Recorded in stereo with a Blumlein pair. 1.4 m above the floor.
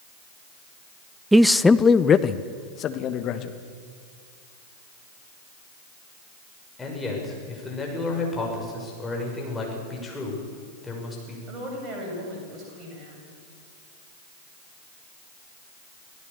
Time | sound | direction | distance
1.3 | a man speaking | 5° right | 0.6 m
6.8 | a man speaking | 10° left | 6 m
11.5 | a woman speaking | 30° right | 7.5 m